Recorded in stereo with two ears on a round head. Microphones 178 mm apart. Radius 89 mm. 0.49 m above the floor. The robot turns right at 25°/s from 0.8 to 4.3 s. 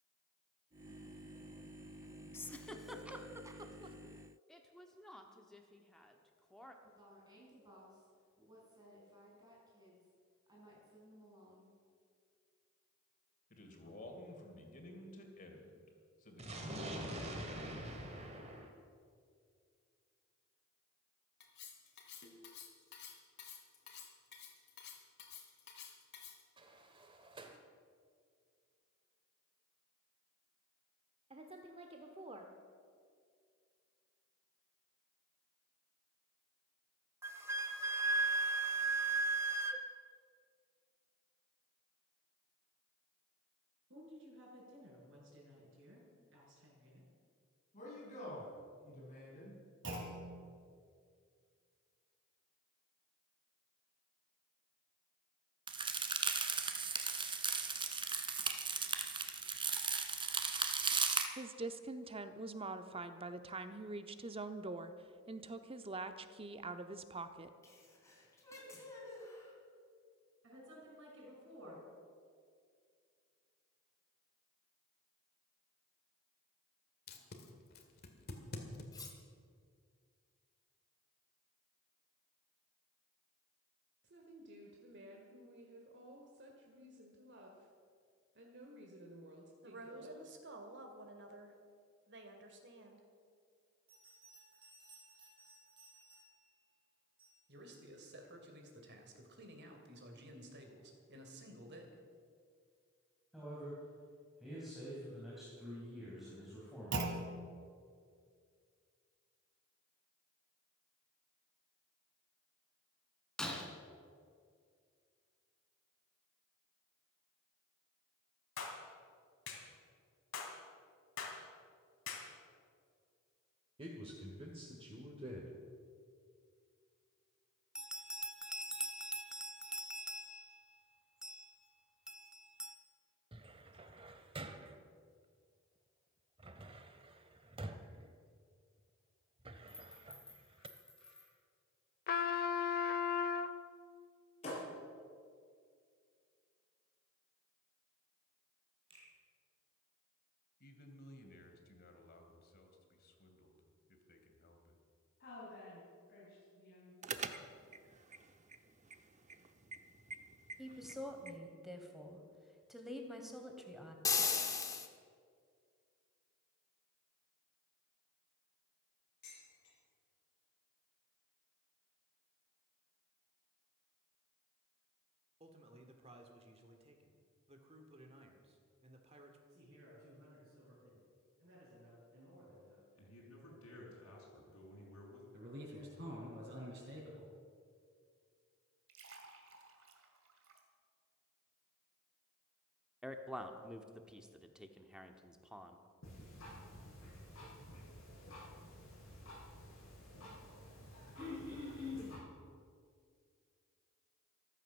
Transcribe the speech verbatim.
It was not as if he had court. Darn, ain't he, boss? What said if I'd got kids, I might send them along. It is wrong from beginning to end, said the king. I've had something like it before. Whom did you have at dinner on Wednesday night, dear? Asked Henrietta. Where are you going? He demanded. His discontent was modified by the time he reached his own door and took his latch key out of his pocket. I've had something like it before. It's nothing due to the man whom we have all such reason to love. And no reason in the world to think the rose and the skull love one another. They understand. Eurystheus set Hercules the task of cleaning out these Augean stables in a single day. However, he is safe for the next three years in his reform. It was convinced that you were dead. Even millionaires do not allow themselves to be swindled if they can help it. How then? Urged the young. He besought me, therefore, to leave my solitary island. Ultimately, the prize was usually taken. The crew put in irons, and the pirates... See here are two hundred silver minutes, and that is enough, and more than enough. And he had never dared to ask her to go anywhere with him. The relief in his tone was unmistakable. Eric Blount moved to the piece that had taken Harrington's pawn.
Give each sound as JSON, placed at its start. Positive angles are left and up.
{"t": 2.3, "sound": "a giggle", "side_deg": 15, "distance_m": 0.9}
{"t": 4.5, "sound": "a woman speaking", "side_deg": 0, "distance_m": 1.0}
{"t": 6.8, "sound": "a woman speaking", "side_deg": -20, "distance_m": 5.5}
{"t": 13.5, "sound": "a man speaking", "side_deg": 40, "distance_m": 3.0}
{"t": 16.4, "sound": "an explosion", "side_deg": -30, "distance_m": 2.0}
{"t": 21.4, "sound": "cutlery clinking", "side_deg": 55, "distance_m": 2.0}
{"t": 26.6, "sound": "a sliding door", "side_deg": -25, "distance_m": 1.4}
{"t": 31.3, "sound": "a woman speaking", "side_deg": -30, "distance_m": 1.0}
{"t": 37.2, "sound": "a flute", "side_deg": -15, "distance_m": 0.8}
{"t": 43.9, "sound": "a woman speaking", "side_deg": -65, "distance_m": 6.0}
{"t": 47.7, "sound": "a man speaking", "side_deg": 35, "distance_m": 6.5}
{"t": 49.8, "sound": "a clunk", "side_deg": -60, "distance_m": 3.5}
{"t": 55.7, "sound": "a crack", "side_deg": -25, "distance_m": 1.2}
{"t": 61.4, "sound": "a woman speaking", "side_deg": -25, "distance_m": 0.7}
{"t": 67.6, "sound": "a sneeze", "side_deg": 15, "distance_m": 4.0}
{"t": 70.4, "sound": "a woman speaking", "side_deg": -65, "distance_m": 5.5}
{"t": 77.1, "sound": "tape being pulled", "side_deg": 50, "distance_m": 1.9}
{"t": 78.9, "sound": "cutlery clinking", "side_deg": 20, "distance_m": 2.0}
{"t": 84.0, "sound": "a woman speaking", "side_deg": -55, "distance_m": 1.7}
{"t": 89.6, "sound": "a woman speaking", "side_deg": -60, "distance_m": 2.5}
{"t": 93.9, "sound": "a bell", "side_deg": -25, "distance_m": 8.0}
{"t": 97.5, "sound": "a man speaking", "side_deg": -55, "distance_m": 2.5}
{"t": 103.3, "sound": "a man speaking", "side_deg": 0, "distance_m": 4.0}
{"t": 106.9, "sound": "a clunk", "side_deg": -60, "distance_m": 1.5}
{"t": 113.4, "sound": "breaking glass", "side_deg": 5, "distance_m": 2.0}
{"t": 118.6, "sound": "a clap", "side_deg": 65, "distance_m": 2.5}
{"t": 123.8, "sound": "a man speaking", "side_deg": -25, "distance_m": 1.8}
{"t": 127.8, "sound": "a bell", "side_deg": -5, "distance_m": 0.7}
{"t": 133.3, "sound": "a cupboard door", "side_deg": -25, "distance_m": 0.9}
{"t": 139.7, "sound": "a rattle", "side_deg": 5, "distance_m": 4.0}
{"t": 142.1, "sound": "a trumpet", "side_deg": 45, "distance_m": 0.7}
{"t": 144.4, "sound": "a thud", "side_deg": 30, "distance_m": 5.5}
{"t": 148.9, "sound": "a finger snap", "side_deg": -25, "distance_m": 5.5}
{"t": 150.6, "sound": "a man speaking", "side_deg": 50, "distance_m": 2.5}
{"t": 155.2, "sound": "a woman speaking", "side_deg": 50, "distance_m": 4.5}
{"t": 157.0, "sound": "an alarm", "side_deg": -35, "distance_m": 0.8}
{"t": 160.6, "sound": "a woman speaking", "side_deg": 0, "distance_m": 2.0}
{"t": 164.1, "sound": "frying", "side_deg": 15, "distance_m": 1.1}
{"t": 169.2, "sound": "dishes clattering", "side_deg": 50, "distance_m": 8.0}
{"t": 175.4, "sound": "a man speaking", "side_deg": -30, "distance_m": 1.8}
{"t": 179.5, "sound": "a man speaking", "side_deg": -50, "distance_m": 7.0}
{"t": 182.9, "sound": "a man speaking", "side_deg": 80, "distance_m": 6.5}
{"t": 185.3, "sound": "a man speaking", "side_deg": -55, "distance_m": 4.0}
{"t": 188.9, "sound": "a splash", "side_deg": -70, "distance_m": 1.9}
{"t": 193.0, "sound": "a man speaking", "side_deg": -5, "distance_m": 1.0}
{"t": 196.0, "sound": "ticking", "side_deg": 65, "distance_m": 8.0}
{"t": 201.2, "sound": "throat clearing", "side_deg": -10, "distance_m": 6.5}